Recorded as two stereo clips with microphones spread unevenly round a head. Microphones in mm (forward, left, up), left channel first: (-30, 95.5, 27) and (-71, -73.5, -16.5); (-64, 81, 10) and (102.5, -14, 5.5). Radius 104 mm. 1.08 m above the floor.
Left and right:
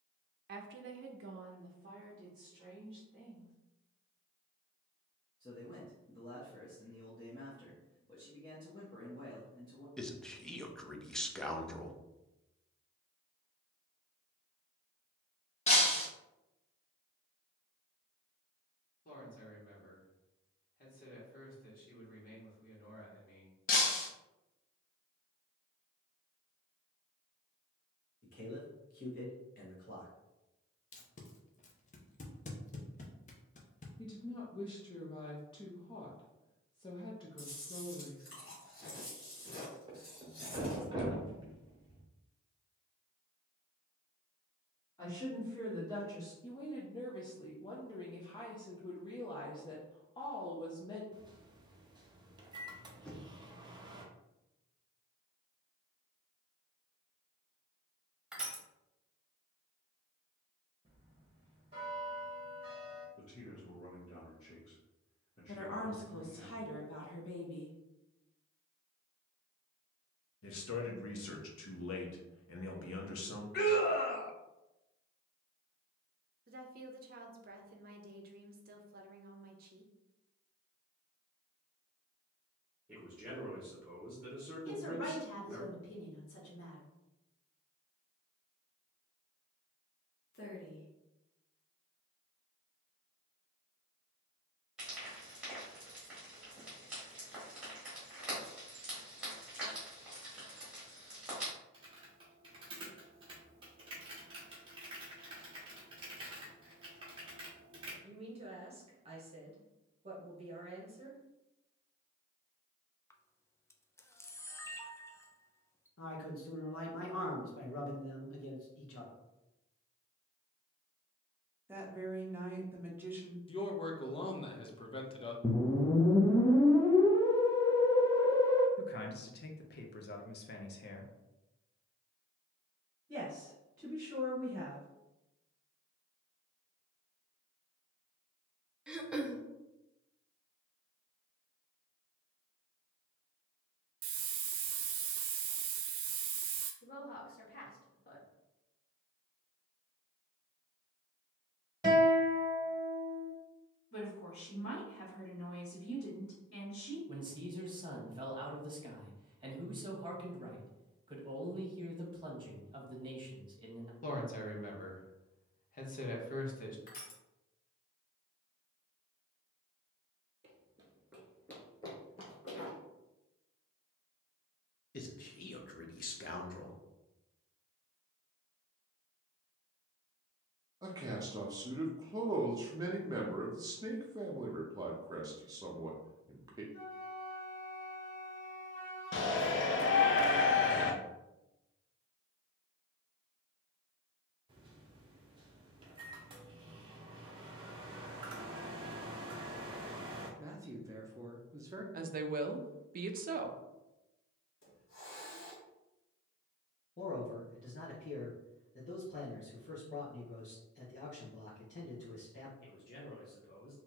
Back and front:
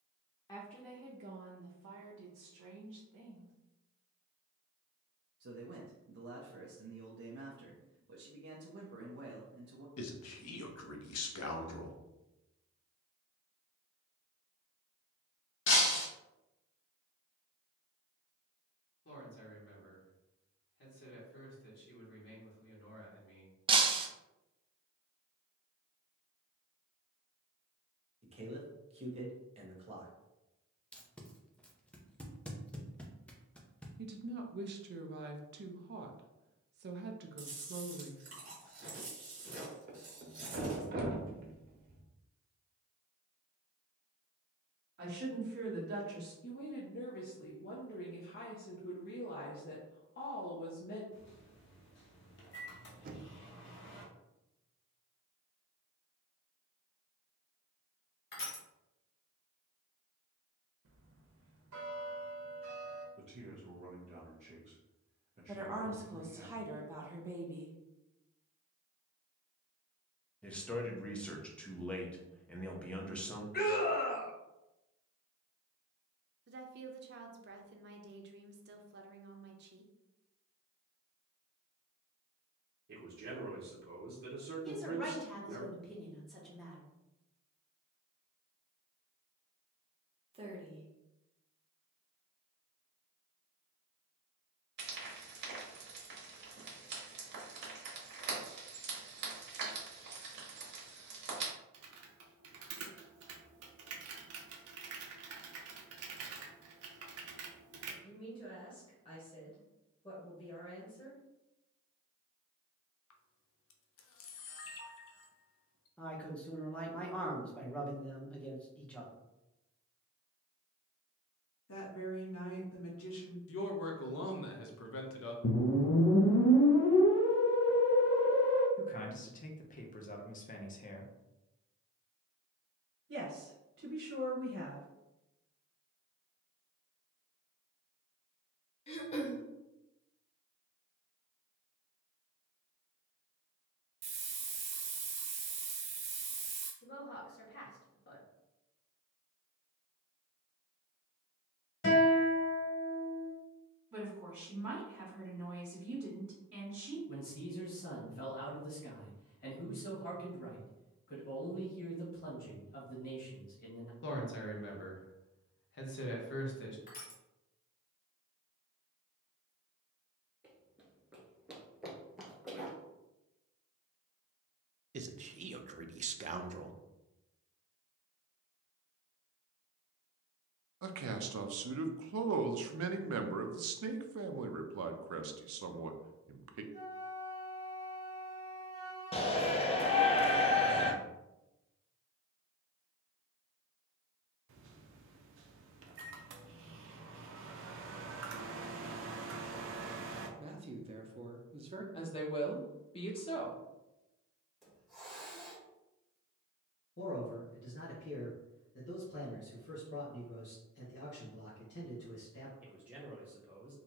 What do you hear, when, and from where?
0.5 s a woman speaking: 135° right, 0.6 m; by 3.5 s 15° right, 1.6 m
5.4 s a man speaking: 5° left, 0.8 m
10.0 s a man speaking: 165° left, 0.7 m
15.7 s breaking glass: 125° left, 1.4 m
19.1 s a man speaking: 120° left, 1.7 m
23.7 s breaking glass: 35° left, 0.6 m
28.2 s a man speaking: 25° left, 1.3 m
30.9 s tape being pulled: 70° left, 0.7 m
34.0 s a woman speaking: 5° left, 0.5 m
37.4 s chewing: 20° left, 1.8 m
39.9 s a thud: 25° right, 0.9 m
45.0 s a woman speaking: 5° right, 1.4 m
46.4 s a woman speaking: 150° left, 0.8 m
51.1 s a microwave: 170° right, 0.9 m
53.0 s knocking: 20° right, 0.6 m
58.3 s crushing: 160° left, 1.2 m
60.9 s a bell: 40° right, 1.0 m
63.2 s a man speaking: 15° left, 1.1 m
65.5 s a woman speaking: 45° left, 1.0 m
70.4 s a man speaking: 65° left, 0.8 m
73.5 s a scream: 110° left, 1.0 m
76.5 s a woman speaking: 70° right, 0.6 m
82.9 s a man speaking: 30° right, 1.0 m
84.6 s a woman speaking: 60° left, 1.5 m
90.3 s a woman speaking: 30° left, 1.0 m
94.8 s frying: 10° right, 1.3 m
101.7 s typing on a keyboard: 35° right, 0.8 m
108.0 s a woman speaking: 145° right, 1.0 m
113.1 s a camera shutter: 155° left, 0.5 m
116.0 s a man speaking: 65° left, 1.0 m
121.7 s a woman speaking: straight behind, 1.1 m
123.5 s a man speaking: 140° left, 0.8 m
125.4 s a whoosh: 150° left, 0.7 m
128.8 s a man speaking: 105° left, 0.7 m
133.1 s a woman speaking: 50° right, 1.1 m
138.9 s throat clearing: 170° right, 0.6 m
144.0 s a hiss: 90° right, 0.5 m
146.8 s a woman speaking: 115° left, 1.5 m
151.8 s a guitar: 170° right, 1.9 m
153.9 s a woman speaking: 30° left, 2.0 m
157.1 s a man speaking: 160° right, 1.4 m
164.0 s a man speaking: 125° left, 1.0 m
166.9 s crushing: 115° left, 1.0 m
170.4 s running footsteps: 100° right, 1.0 m; by 172.8 s 60° left, 1.7 m
174.9 s a man speaking: 20° left, 0.5 m
180.8 s a man speaking: 35° right, 0.5 m
186.7 s a flute: 95° left, 1.6 m
189.1 s a shout: 90° left, 0.8 m
194.5 s a microwave: 45° right, 0.6 m
200.4 s a man speaking: 65° right, 0.6 m
201.9 s a woman speaking: 145° right, 0.5 m
204.6 s a hiss: 60° left, 1.7 m
207.0 s a man speaking: 125° left, 1.2 m
212.6 s a man speaking: 45° left, 0.7 m